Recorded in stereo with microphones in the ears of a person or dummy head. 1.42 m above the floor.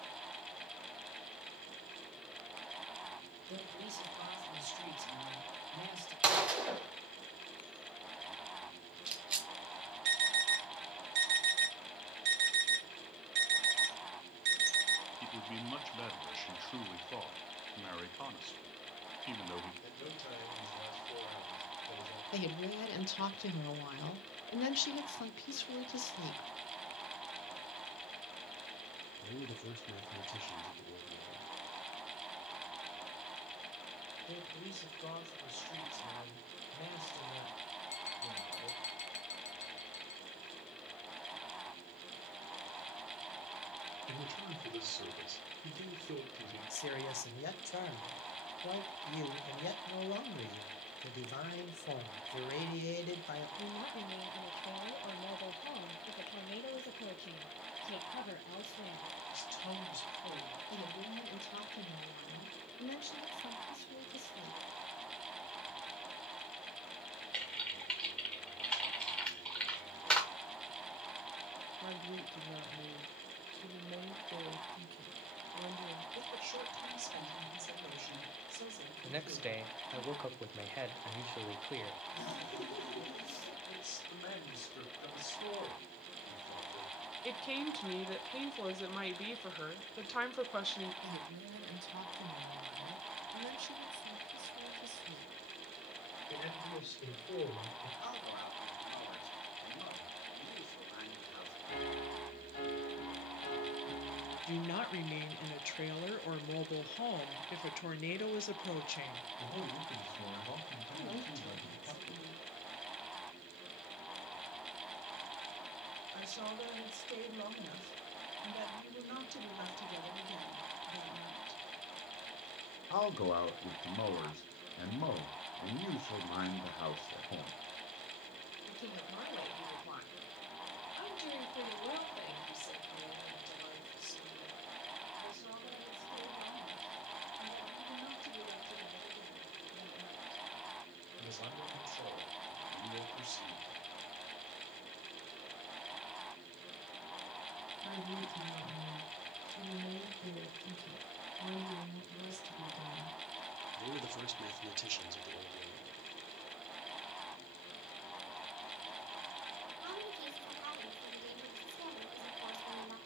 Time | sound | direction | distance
3.5 | a man speaking | 55° right (ahead or behind) | 2.5 m
6.2 | a gunshot | 10° right (ahead or behind) | 0.9 m
10.1 | an alarm | 65° right (ahead or behind) | 4 m
15.2 | a man speaking | 5° left (ahead or behind) | 0.8 m
19.8 | a man speaking | 55° left (ahead or behind) | 2 m
22.3 | a woman speaking | 80° left | 0.6 m
29.2 | a man speaking | 45° left (ahead or behind) | 0.6 m
34.3 | a man speaking | 35° left (ahead or behind) | 1.5 m
37.9 | tapping | 35° left (ahead or behind) | 0.6 m
44.1 | a man speaking | 65° right (ahead or behind) | 1.3 m
46.7 | a man speaking | 50° left (ahead or behind) | 0.9 m
53.6 | a woman speaking | 50° left (ahead or behind) | 0.8 m
59.3 | a woman speaking | 90° left | 2.5 m
60.7 | a woman speaking | 50° left (ahead or behind) | 1.2 m
67.3 | typing on a keyboard | 5° left (ahead or behind) | 1.4 m
71.8 | a woman speaking | 25° right (ahead or behind) | 0.7 m
76.1 | a woman speaking | 60° right (ahead or behind) | 3.5 m
79.0 | a man speaking | 5° right (ahead or behind) | 0.7 m
82.1 | laughter | 50° left (ahead or behind) | 1.4 m
83.7 | a man speaking | 85° left | 2.5 m
87.2 | a woman speaking | centre (ahead or behind) | 0.7 m
91.0 | a woman speaking | 65° right (ahead or behind) | 0.7 m
96.3 | a man speaking | 65° left (ahead or behind) | 3.5 m
98.0 | a man speaking | 80° left | 2 m
101.7 | a piano | 55° left (ahead or behind) | 3 m
104.5 | a woman speaking | 50° left (ahead or behind) | 0.8 m
109.4 | a man speaking | 30° left (ahead or behind) | 1.6 m
110.9 | a woman speaking | 75° left (ahead or behind) | 2.5 m
116.1 | a woman speaking | 60° right (ahead or behind) | 1.3 m
122.9 | a man speaking | 60° left (ahead or behind) | 0.5 m
128.7 | a woman speaking | 80° left | 1.7 m
131.0 | a woman speaking | 50° left (ahead or behind) | 2.5 m
135.2 | a woman speaking | 85° right | 2.0 m
141.2 | a man speaking | 75° right (ahead or behind) | 4 m
147.8 | a woman speaking | 75° right (ahead or behind) | 4.5 m
153.8 | a man speaking | 40° right (ahead or behind) | 1.0 m
159.8 | a woman speaking | 80° right | 3.5 m